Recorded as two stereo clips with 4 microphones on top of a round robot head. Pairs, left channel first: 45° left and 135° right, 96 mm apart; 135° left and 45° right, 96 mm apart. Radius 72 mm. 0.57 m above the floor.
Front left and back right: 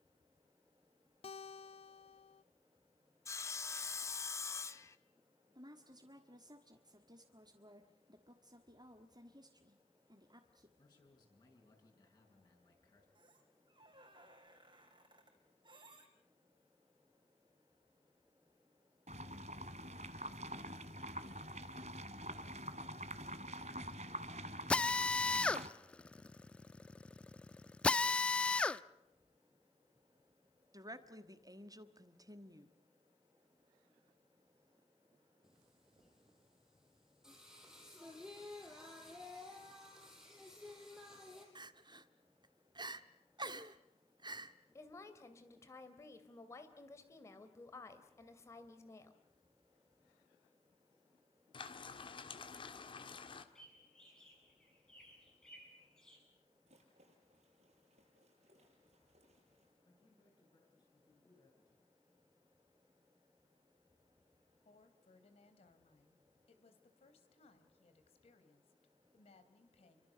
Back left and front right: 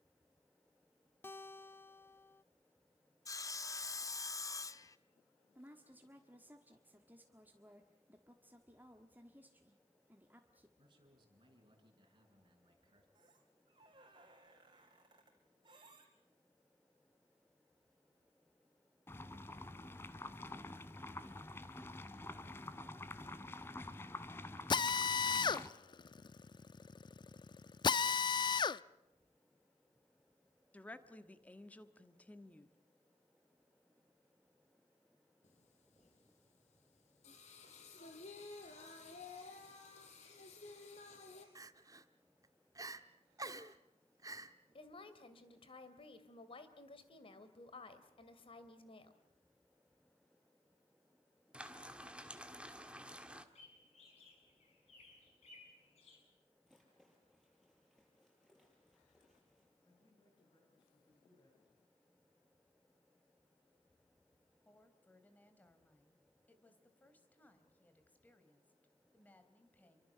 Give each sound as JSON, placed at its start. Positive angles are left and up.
{"t": 1.2, "sound": "a guitar", "azimuth_deg": 65, "distance_m": 0.6}
{"t": 3.2, "sound": "sawing", "azimuth_deg": 95, "distance_m": 1.0}
{"t": 5.5, "sound": "a woman speaking", "azimuth_deg": -110, "distance_m": 1.5}
{"t": 10.8, "sound": "a man speaking", "azimuth_deg": 0, "distance_m": 7.0}
{"t": 13.2, "sound": "a squeak", "azimuth_deg": -95, "distance_m": 3.0}
{"t": 19.1, "sound": "boiling", "azimuth_deg": -155, "distance_m": 0.9}
{"t": 24.7, "sound": "a drill", "azimuth_deg": 120, "distance_m": 0.5}
{"t": 30.7, "sound": "a woman speaking", "azimuth_deg": -155, "distance_m": 1.5}
{"t": 35.4, "sound": "singing", "azimuth_deg": 140, "distance_m": 4.0}
{"t": 41.5, "sound": "crying", "azimuth_deg": -95, "distance_m": 1.0}
{"t": 44.8, "sound": "a woman speaking", "azimuth_deg": 105, "distance_m": 2.5}
{"t": 51.5, "sound": "frying", "azimuth_deg": 35, "distance_m": 1.8}
{"t": 53.5, "sound": "a bird", "azimuth_deg": 130, "distance_m": 7.0}
{"t": 56.7, "sound": "a rattle", "azimuth_deg": -140, "distance_m": 7.0}
{"t": 59.8, "sound": "a man speaking", "azimuth_deg": 95, "distance_m": 9.5}
{"t": 64.7, "sound": "a woman speaking", "azimuth_deg": 60, "distance_m": 3.0}